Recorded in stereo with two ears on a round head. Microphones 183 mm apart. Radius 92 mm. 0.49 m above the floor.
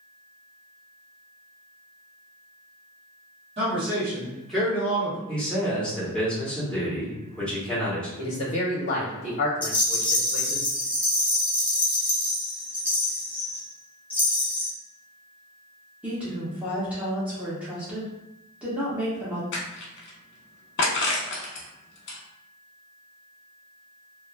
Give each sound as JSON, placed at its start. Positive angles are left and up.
{"t": 3.6, "sound": "a man speaking", "side_deg": -30, "distance_m": 1.3}
{"t": 5.3, "sound": "a man speaking", "side_deg": 5, "distance_m": 1.2}
{"t": 8.2, "sound": "a man speaking", "side_deg": 55, "distance_m": 1.4}
{"t": 9.6, "sound": "a rattle", "side_deg": 10, "distance_m": 0.6}
{"t": 16.0, "sound": "a woman speaking", "side_deg": -5, "distance_m": 0.7}
{"t": 19.5, "sound": "crushing", "side_deg": 60, "distance_m": 0.8}